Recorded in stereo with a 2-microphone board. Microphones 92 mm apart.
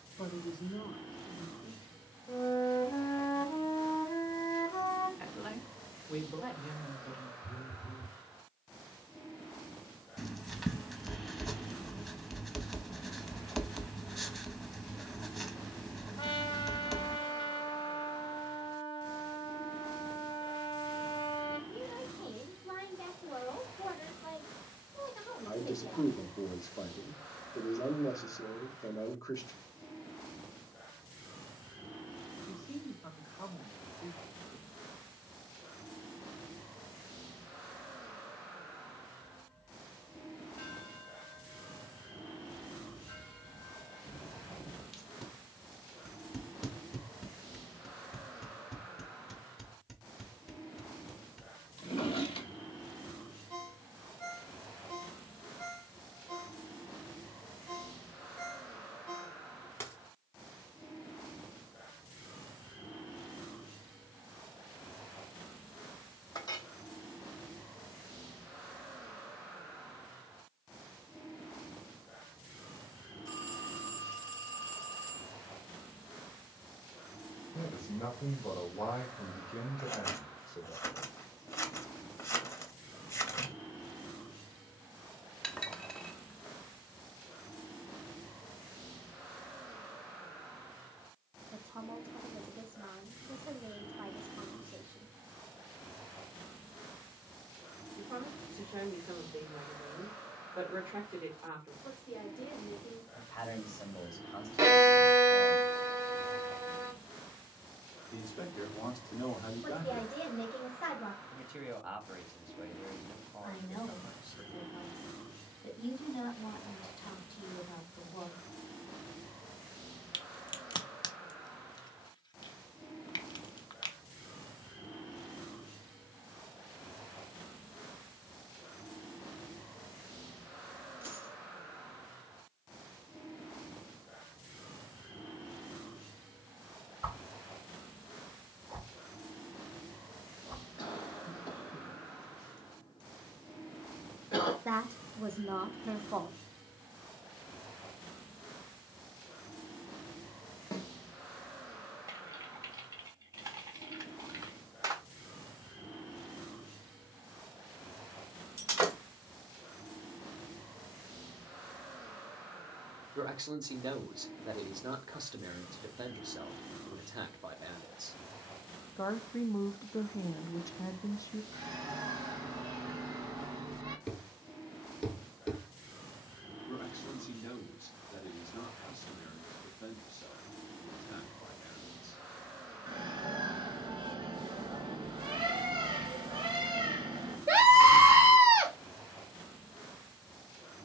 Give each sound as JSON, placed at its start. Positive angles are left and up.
{"t": 0.2, "sound": "a woman speaking", "side_deg": 50, "distance_m": 0.9}
{"t": 2.3, "sound": "a flute", "side_deg": 45, "distance_m": 0.7}
{"t": 5.2, "sound": "a woman speaking", "side_deg": 5, "distance_m": 1.3}
{"t": 7.4, "sound": "a phone buzzing", "side_deg": 45, "distance_m": 1.4}
{"t": 10.2, "sound": "writing", "side_deg": 0, "distance_m": 0.7}
{"t": 16.2, "sound": "a trumpet", "side_deg": 75, "distance_m": 1.0}
{"t": 21.7, "sound": "a woman speaking", "side_deg": 40, "distance_m": 2.5}
{"t": 25.4, "sound": "a man speaking", "side_deg": 35, "distance_m": 0.9}
{"t": 32.4, "sound": "a man speaking", "side_deg": 35, "distance_m": 0.9}
{"t": 39.2, "sound": "a bell", "side_deg": 15, "distance_m": 1.0}
{"t": 44.9, "sound": "tape being pulled", "side_deg": 0, "distance_m": 1.0}
{"t": 51.8, "sound": "a drawer", "side_deg": 80, "distance_m": 0.8}
{"t": 53.5, "sound": "a ringtone", "side_deg": 20, "distance_m": 1.5}
{"t": 59.8, "sound": "a dropped coin", "side_deg": 30, "distance_m": 1.1}
{"t": 66.3, "sound": "a clink", "side_deg": 50, "distance_m": 0.7}
{"t": 73.2, "sound": "a phone ringing", "side_deg": 55, "distance_m": 2.5}
{"t": 77.5, "sound": "a man speaking", "side_deg": 45, "distance_m": 2.0}
{"t": 79.8, "sound": "scissors", "side_deg": 35, "distance_m": 0.6}
{"t": 85.4, "sound": "dishes clattering", "side_deg": 10, "distance_m": 0.5}
{"t": 91.5, "sound": "a woman speaking", "side_deg": -20, "distance_m": 0.6}
{"t": 98.0, "sound": "a woman speaking", "side_deg": -20, "distance_m": 2.5}
{"t": 101.8, "sound": "a woman speaking", "side_deg": 50, "distance_m": 1.9}
{"t": 103.1, "sound": "a man speaking", "side_deg": 40, "distance_m": 2.5}
{"t": 104.6, "sound": "a violin", "side_deg": -35, "distance_m": 0.7}
{"t": 108.1, "sound": "a man speaking", "side_deg": 45, "distance_m": 1.4}
{"t": 109.6, "sound": "a woman speaking", "side_deg": 30, "distance_m": 1.9}
{"t": 111.2, "sound": "a man speaking", "side_deg": -10, "distance_m": 1.0}
{"t": 113.4, "sound": "a woman speaking", "side_deg": 50, "distance_m": 3.0}
{"t": 120.1, "sound": "a crack", "side_deg": 50, "distance_m": 0.5}
{"t": 131.0, "sound": "a dropped coin", "side_deg": -25, "distance_m": 1.6}
{"t": 137.0, "sound": "a whoosh", "side_deg": -30, "distance_m": 1.6}
{"t": 140.8, "sound": "a cough", "side_deg": 55, "distance_m": 1.9}
{"t": 144.7, "sound": "a woman speaking", "side_deg": -25, "distance_m": 0.6}
{"t": 150.7, "sound": "a snare drum", "side_deg": 40, "distance_m": 0.9}
{"t": 152.1, "sound": "typing on a keyboard", "side_deg": -40, "distance_m": 0.8}
{"t": 158.6, "sound": "breaking glass", "side_deg": -30, "distance_m": 1.6}
{"t": 163.2, "sound": "a man speaking", "side_deg": -50, "distance_m": 0.8}
{"t": 169.0, "sound": "a woman speaking", "side_deg": 35, "distance_m": 0.6}
{"t": 171.5, "sound": "a bird", "side_deg": -45, "distance_m": 1.4}
{"t": 174.1, "sound": "a thud", "side_deg": 10, "distance_m": 1.2}
{"t": 176.7, "sound": "a man speaking", "side_deg": 25, "distance_m": 1.1}
{"t": 182.9, "sound": "a bird", "side_deg": -55, "distance_m": 1.8}
{"t": 187.5, "sound": "a scream", "side_deg": -25, "distance_m": 0.6}